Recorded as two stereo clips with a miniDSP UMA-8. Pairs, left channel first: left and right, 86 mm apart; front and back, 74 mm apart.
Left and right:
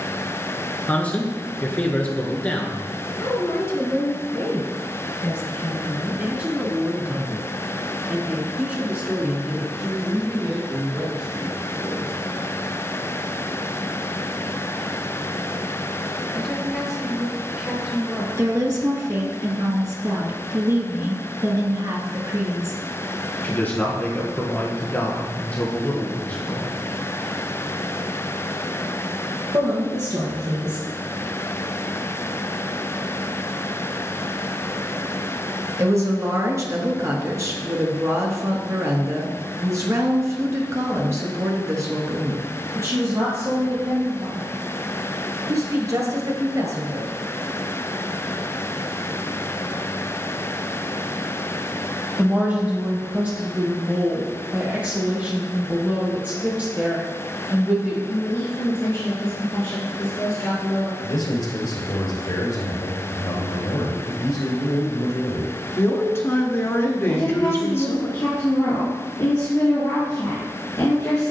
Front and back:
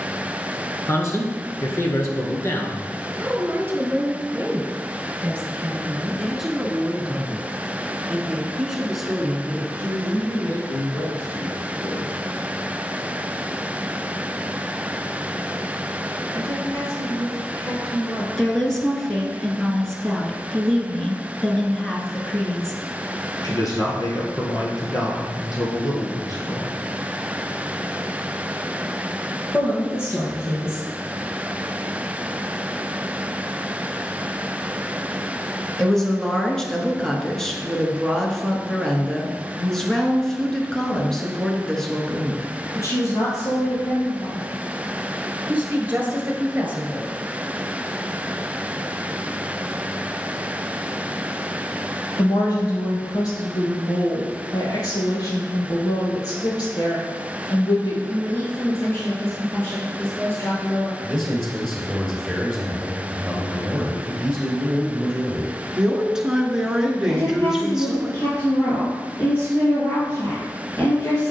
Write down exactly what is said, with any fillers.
Thompson, your fever's cooled down. Oh, mighty little thing, asked the captain, answering the word David. And the official historian gave a keen look in both. There lives more faith in honest doubt, believe me, than in half the creeds. She does not make up her mind to die until the little is gone. Go on with the story, please. There was a large double cottage with a broad front veranda whose round fluted columns supported the sloping roof. But she was not solely dependent upon it. You speak just as the confessor did. The margins were encrusted with mold by exhalation from below that's fixed there, and with the relief from the tension of his confession, his voice dropped lower. This instance affords a fair example of how the minority could easily rule the majority. The only time they are in danger is when someone... Captain Royal, it is who in a wildcat, and if there's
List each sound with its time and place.
0.9 s a man speaking: 25° left, 1.4 m
3.2 s a woman speaking: 135° left, 1.7 m
6.1 s a man speaking: 105° right, 1.4 m
9.8 s a man speaking: 10° right, 3.5 m
16.3 s a woman speaking: 10° right, 2 m
18.4 s a woman speaking: 80° right, 1.4 m
23.4 s a man speaking: 25° left, 2 m
29.5 s a woman speaking: 55° right, 2.5 m
35.8 s a woman speaking: 80° right, 1.4 m
42.8 s a woman speaking: 40° right, 3.5 m
45.5 s a woman speaking: 115° right, 2.0 m
52.2 s a woman speaking: 20° right, 3 m
58.1 s a woman speaking: 45° left, 2.5 m
61.0 s a man speaking: 95° left, 2.5 m
65.8 s a man speaking: 110° left, 1.3 m
67.1 s a woman speaking: 45° left, 3 m